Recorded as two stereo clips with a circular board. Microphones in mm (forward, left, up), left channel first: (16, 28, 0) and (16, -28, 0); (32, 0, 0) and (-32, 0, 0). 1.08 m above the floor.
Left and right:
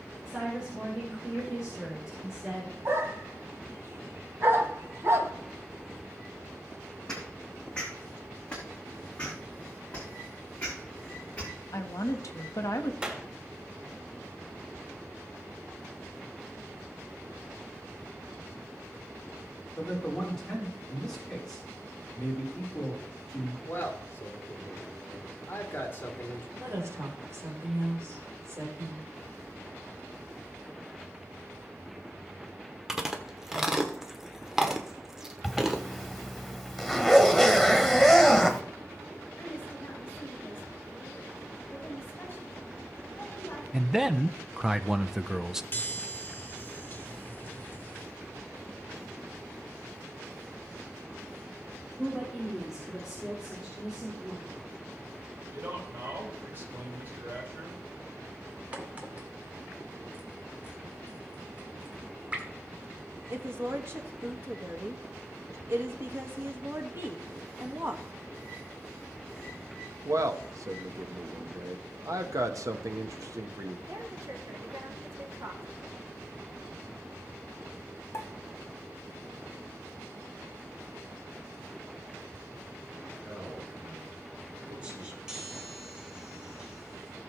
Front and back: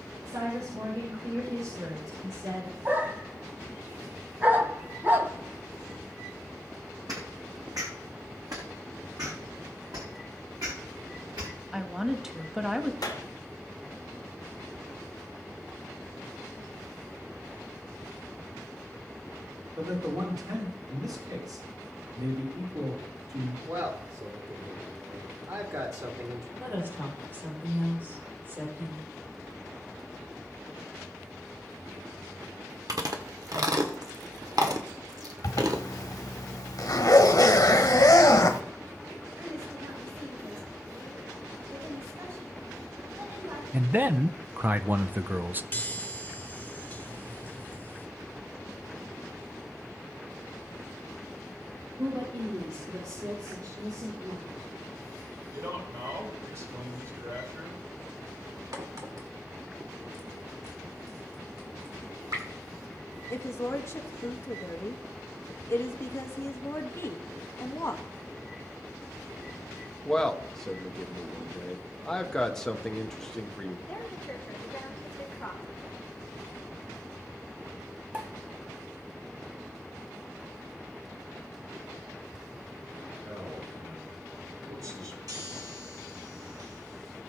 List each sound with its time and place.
0.2 s a woman speaking: 170° right, 4.5 m
2.9 s a dog barking: 125° right, 1.8 m
7.1 s footsteps: 165° left, 3 m; by 11.5 s 155° left, 6 m
11.7 s a woman speaking: 95° left, 1.3 m
13.0 s a clap: 20° right, 3 m
19.8 s a man speaking: 165° left, 4 m
23.6 s a man speaking: 140° left, 2.5 m
26.6 s a woman speaking: 125° right, 4 m
32.9 s chewing: 170° right, 1.3 m
35.4 s a zipper: straight ahead, 1.5 m
39.4 s a woman speaking: 145° left, 5.5 m
43.7 s a man speaking: 160° right, 0.5 m
45.7 s a chime: 50° left, 1.1 m
52.0 s a woman speaking: 175° right, 4 m
55.5 s a man speaking: 140° right, 4 m
58.7 s a crack: 155° right, 2 m
63.3 s a woman speaking: 50° right, 1.6 m
70.0 s a man speaking: 80° right, 1.0 m
73.9 s a woman speaking: 75° right, 2 m
78.1 s a pop: 120° left, 1.5 m
83.2 s a man speaking: 160° right, 5.5 m
85.3 s a chime: 170° right, 4 m